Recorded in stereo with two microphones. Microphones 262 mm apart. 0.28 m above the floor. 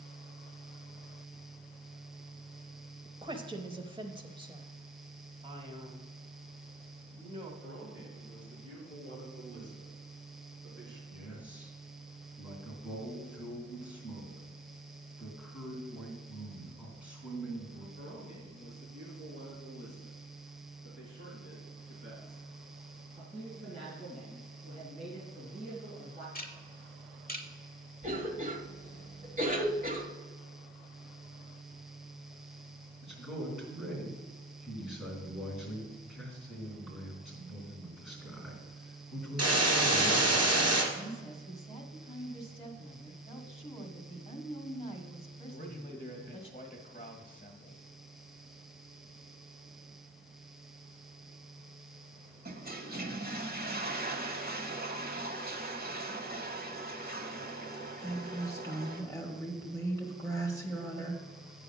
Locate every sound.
3.0 s a woman speaking: 20° right (ahead or behind), 0.9 m
5.4 s a man speaking: 20° right (ahead or behind), 1.2 m
7.6 s a man speaking: 50° right (ahead or behind), 3.5 m
11.1 s a man speaking: 5° right (ahead or behind), 3.5 m
18.0 s a man speaking: 45° right (ahead or behind), 2.5 m
23.2 s a man speaking: 30° right (ahead or behind), 3 m
26.4 s ticking: 35° left (ahead or behind), 1.0 m
28.0 s a cough: 30° right (ahead or behind), 1.2 m
33.0 s a man speaking: centre (ahead or behind), 3 m
39.4 s a hiss: 75° right (ahead or behind), 1.9 m
40.9 s a woman speaking: 20° left (ahead or behind), 1.4 m
45.5 s a man speaking: 30° left (ahead or behind), 1.2 m
52.5 s a toilet flushing: 35° right (ahead or behind), 0.8 m
58.0 s a woman speaking: 10° left (ahead or behind), 1.4 m